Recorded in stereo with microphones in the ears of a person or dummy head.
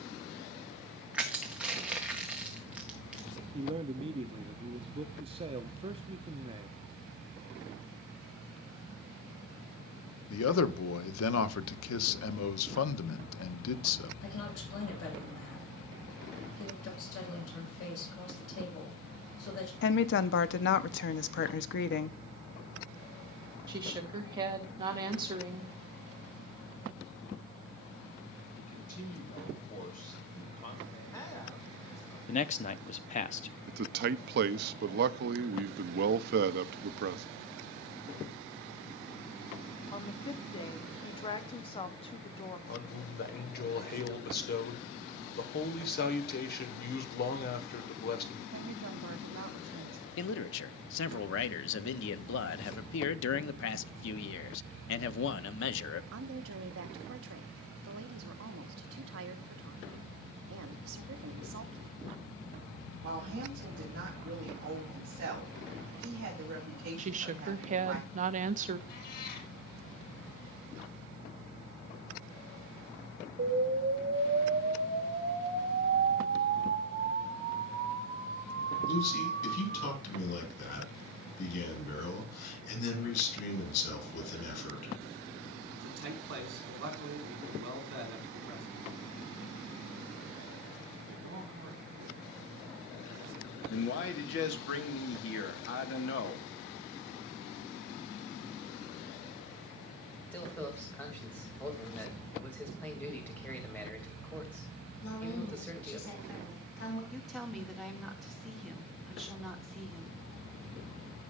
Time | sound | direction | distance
1.1 | crushing | centre (ahead or behind) | 1.5 m
3.5 | a man speaking | 20° right (ahead or behind) | 0.5 m
10.3 | a man speaking | 70° left (ahead or behind) | 0.8 m
14.2 | a woman speaking | 75° left (ahead or behind) | 6.5 m
19.8 | a woman speaking | 70° left (ahead or behind) | 0.7 m
23.7 | a woman speaking | 15° right (ahead or behind) | 1.7 m
28.6 | a man speaking | 50° left (ahead or behind) | 3 m
30.9 | a man speaking | 20° left (ahead or behind) | 4 m
32.3 | a man speaking | 40° left (ahead or behind) | 0.5 m
33.7 | a man speaking | 60° right (ahead or behind) | 0.5 m
39.9 | a woman speaking | 35° left (ahead or behind) | 0.9 m
42.7 | a man speaking | 60° left (ahead or behind) | 1.3 m
48.5 | a woman speaking | 80° right | 0.9 m
50.2 | a man speaking | 60° left (ahead or behind) | 0.7 m
56.1 | a woman speaking | 65° right (ahead or behind) | 1.1 m
63.0 | a woman speaking | 45° right (ahead or behind) | 3 m
67.0 | a woman speaking | 35° right (ahead or behind) | 0.6 m
68.9 | a cat meowing | 45° left (ahead or behind) | 4 m
73.4 | an explosion | 40° right (ahead or behind) | 2 m
78.9 | a man speaking | 50° left (ahead or behind) | 6.5 m
85.7 | a man speaking | 60° right (ahead or behind) | 4 m
90.9 | a man speaking | 55° right (ahead or behind) | 4 m
93.7 | a man speaking | 70° left (ahead or behind) | 1.5 m
100.3 | a man speaking | 15° left (ahead or behind) | 2.5 m
105.0 | a woman speaking | 80° left | 4.5 m
107.1 | a woman speaking | 10° left (ahead or behind) | 2.0 m